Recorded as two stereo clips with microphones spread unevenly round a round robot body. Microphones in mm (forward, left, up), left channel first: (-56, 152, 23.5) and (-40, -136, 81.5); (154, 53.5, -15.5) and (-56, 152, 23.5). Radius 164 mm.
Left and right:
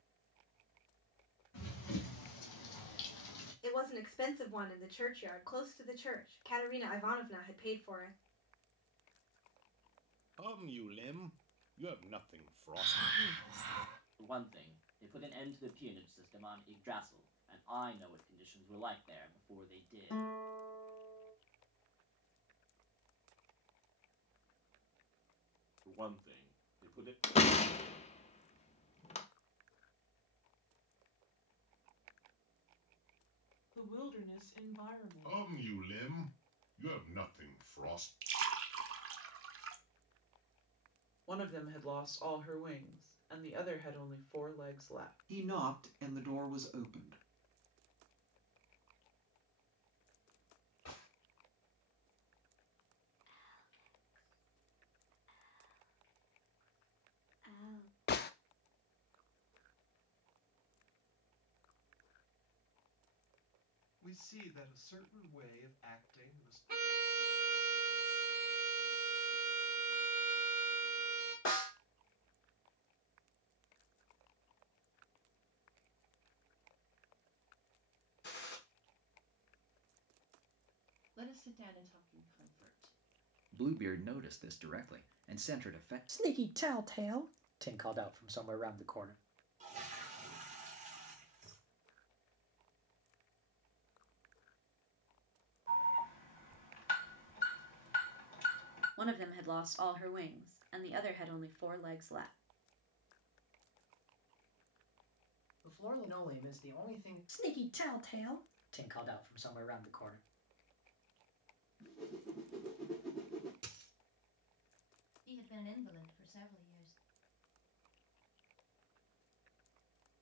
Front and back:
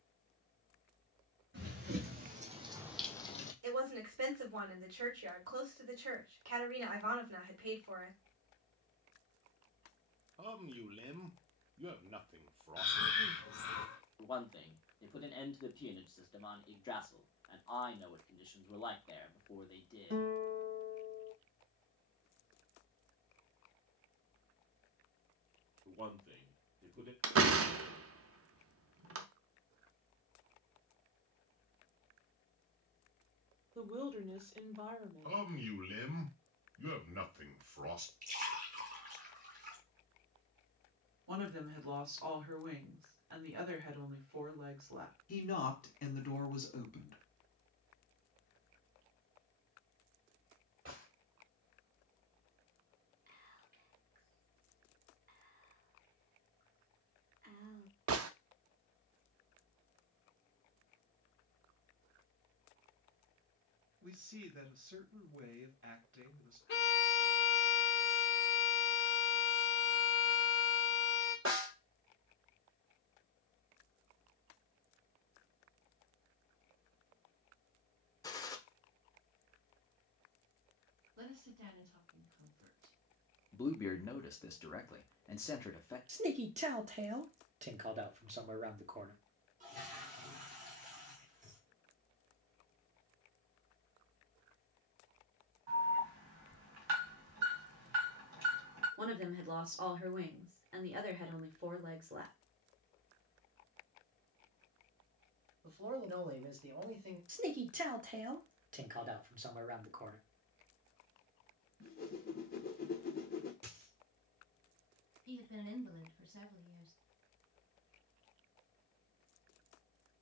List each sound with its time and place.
1.5 s running footsteps: 120° left, 2.5 m; by 3.5 s 35° left, 1.2 m
3.6 s a woman speaking: 160° left, 2 m
10.4 s a man speaking: 155° right, 0.6 m
12.8 s breathing: 80° right, 0.8 m
14.2 s a man speaking: 10° left, 1.4 m
20.1 s a guitar: 130° left, 2 m
25.9 s a man speaking: 175° right, 1.3 m
27.2 s a door slam: 145° left, 0.6 m
33.8 s a woman speaking: 85° left, 2 m
35.2 s a man speaking: 135° left, 3 m
38.2 s a splash: 135° right, 0.7 m
41.3 s a woman speaking: straight behind, 1.9 m
45.3 s a woman speaking: 45° right, 1.5 m
50.9 s a gunshot: 125° left, 3 m
53.3 s whispering: 105° left, 1.8 m
58.1 s a gunshot: 135° left, 0.5 m
64.0 s a man speaking: 120° left, 3 m
66.7 s a violin: 25° right, 1.4 m
71.5 s a snare drum: 130° left, 2.5 m
78.2 s a gunshot: 45° left, 1.1 m
81.2 s a woman speaking: 155° right, 1.9 m
83.5 s a man speaking: 60° right, 0.7 m
86.1 s a man speaking: 175° right, 0.7 m
89.6 s a toilet flushing: 155° right, 1.2 m
95.7 s an alarm: 145° left, 2.5 m
99.0 s a woman speaking: 140° right, 1.1 m
105.6 s a man speaking: 125° left, 3 m
107.3 s a man speaking: 100° left, 1.6 m
111.8 s a whoosh: 10° left, 1.3 m
113.6 s a dropped coin: 155° right, 0.9 m
115.3 s a woman speaking: 145° left, 2.5 m